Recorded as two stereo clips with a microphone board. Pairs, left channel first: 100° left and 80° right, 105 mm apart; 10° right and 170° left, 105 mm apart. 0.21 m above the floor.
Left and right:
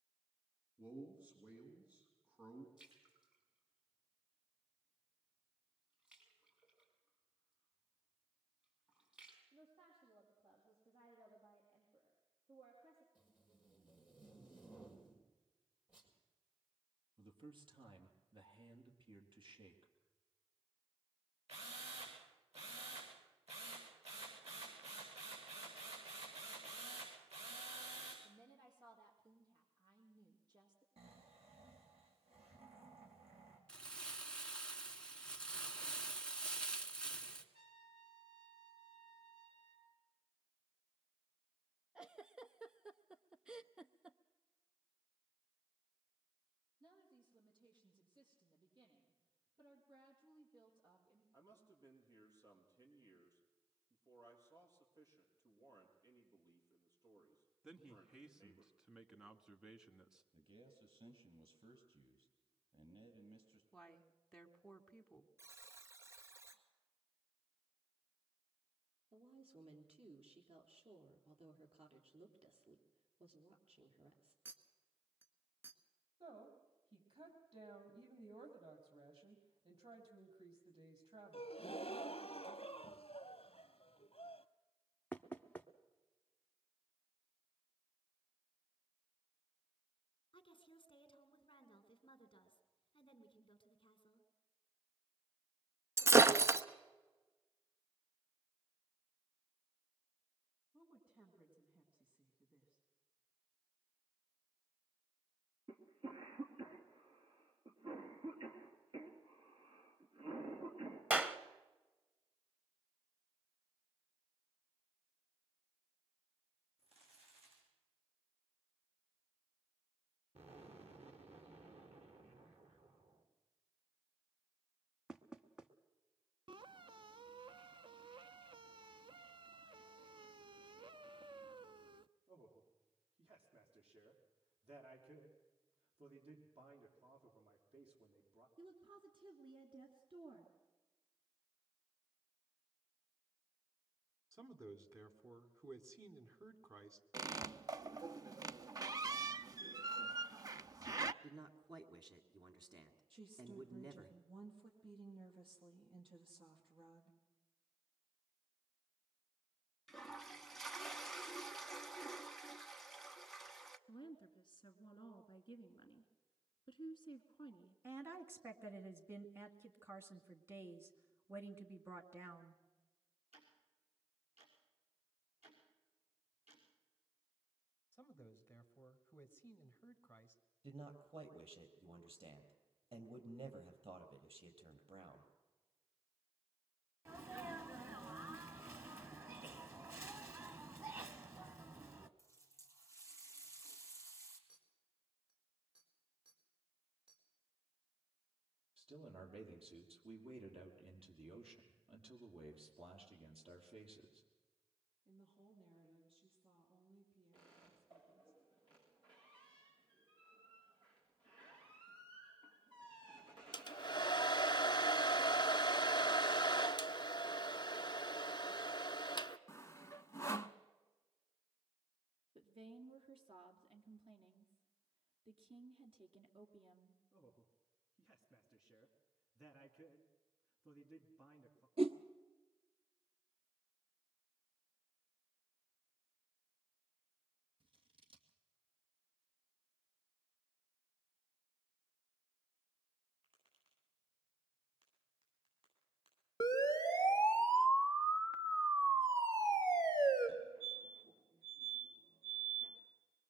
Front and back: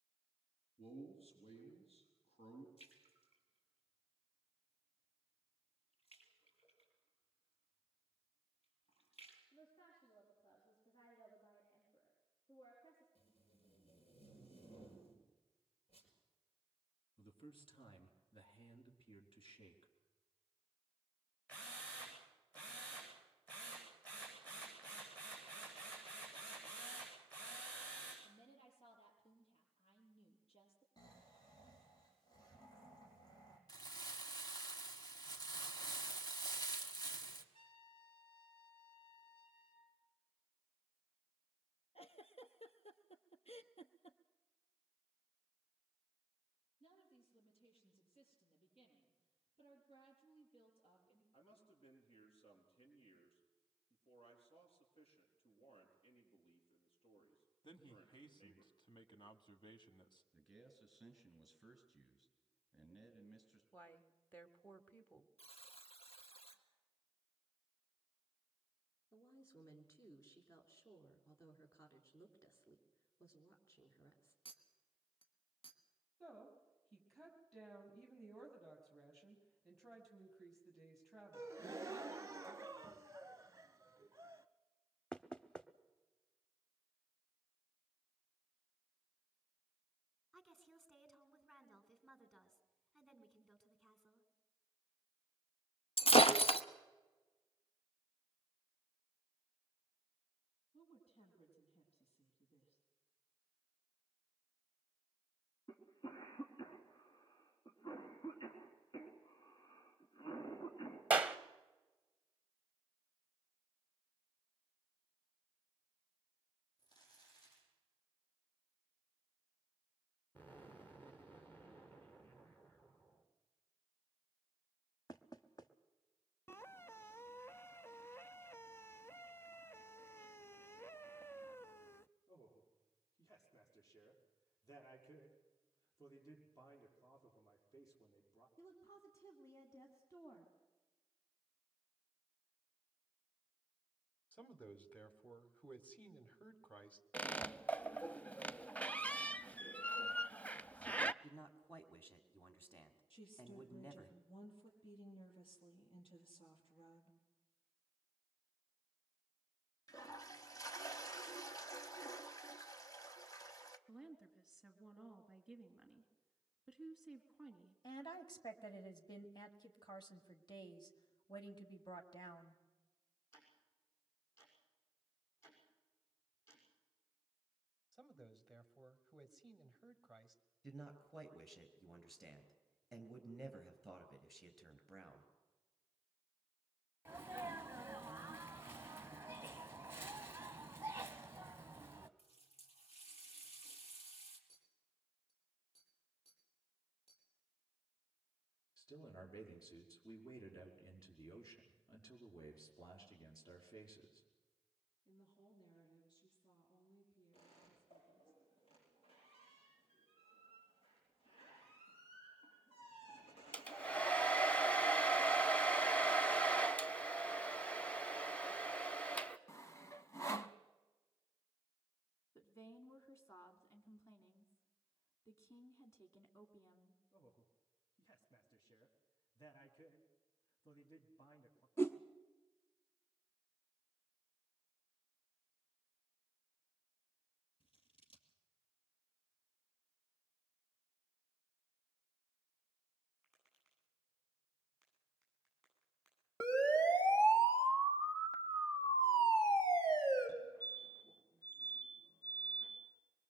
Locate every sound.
0.8 s a man speaking: 5° right, 9 m
2.8 s a splash: straight ahead, 7 m
9.5 s a woman speaking: 55° right, 5.5 m
13.2 s tape being pulled: straight ahead, 6 m
17.2 s a man speaking: 45° right, 3.5 m
21.5 s a drill: 90° right, 9.5 m
28.2 s a woman speaking: 30° right, 6.5 m
31.0 s snoring: 60° right, 6 m
33.7 s crumpling: 25° left, 2 m
37.5 s a trumpet: 50° right, 5.5 m
42.0 s a giggle: 5° left, 0.9 m
46.8 s a woman speaking: 35° right, 7.5 m
51.3 s a man speaking: 30° right, 5.5 m
57.6 s a man speaking: straight ahead, 1.7 m
60.3 s a man speaking: 105° right, 3.5 m
63.7 s a woman speaking: 30° left, 1.5 m
65.4 s a buzzer: 15° right, 2.0 m
69.1 s a woman speaking: 75° right, 3.5 m
74.5 s a clink: 15° right, 1.5 m
76.2 s a woman speaking: 100° right, 6.5 m
81.3 s a gasp: 110° left, 0.7 m
85.1 s knocking: 55° left, 0.9 m
90.3 s a woman speaking: 80° left, 2.5 m
96.0 s breaking glass: 20° right, 1.0 m
100.7 s a woman speaking: 5° right, 8 m
105.7 s a cough: 50° right, 3 m
111.1 s a clap: 130° right, 1.2 m
116.8 s crumpling: 60° right, 9 m
120.3 s an explosion: 85° right, 4 m
125.1 s knocking: straight ahead, 1.1 m
126.5 s a squeak: 75° right, 0.6 m
132.3 s a man speaking: 70° right, 6 m
138.6 s a woman speaking: 65° right, 2.5 m
144.3 s a man speaking: 75° right, 1.7 m
147.1 s a squeak: 80° right, 0.5 m
151.2 s a man speaking: 70° right, 1.8 m
153.1 s a woman speaking: 45° right, 5 m
159.9 s a toilet flushing: 15° left, 1.0 m
163.9 s a woman speaking: 85° left, 2.5 m
167.8 s a woman speaking: 25° right, 2.0 m
173.3 s ticking: 75° right, 6 m
177.9 s a man speaking: 80° left, 1.5 m
180.6 s a man speaking: 100° right, 3.5 m
187.1 s a sneeze: 130° right, 1.3 m
192.2 s a running tap: 20° right, 4 m
194.5 s a clink: straight ahead, 4.5 m
198.8 s a man speaking: 65° right, 5.5 m
205.1 s a woman speaking: 55° right, 5 m
207.3 s a squeak: 35° right, 10 m
213.5 s a hair dryer: 65° left, 0.8 m
219.5 s sawing: 45° left, 0.8 m
222.3 s a woman speaking: 70° right, 2.5 m
227.1 s a man speaking: straight ahead, 2 m
231.8 s a whoosh: 75° right, 1.2 m
237.6 s scissors: 45° right, 2.5 m
243.2 s tapping: 100° right, 10 m
246.4 s a siren: 65° left, 2 m; by 250.3 s 50° right, 3 m
250.3 s a fire alarm: 70° right, 5 m